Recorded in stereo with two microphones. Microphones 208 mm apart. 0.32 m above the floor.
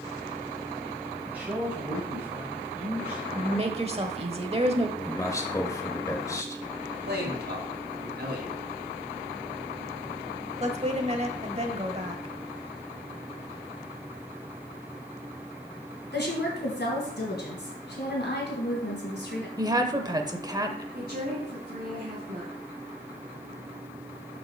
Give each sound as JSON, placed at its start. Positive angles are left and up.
{"t": 1.3, "sound": "a man speaking", "side_deg": -10, "distance_m": 1.9}
{"t": 3.3, "sound": "a woman speaking", "side_deg": -30, "distance_m": 1.0}
{"t": 5.0, "sound": "a man speaking", "side_deg": 15, "distance_m": 1.2}
{"t": 7.0, "sound": "a man speaking", "side_deg": -60, "distance_m": 2.5}
{"t": 10.6, "sound": "a woman speaking", "side_deg": -30, "distance_m": 1.2}
{"t": 16.1, "sound": "a woman speaking", "side_deg": 60, "distance_m": 2.5}
{"t": 19.6, "sound": "a woman speaking", "side_deg": -20, "distance_m": 0.9}
{"t": 20.9, "sound": "a woman speaking", "side_deg": -55, "distance_m": 2.5}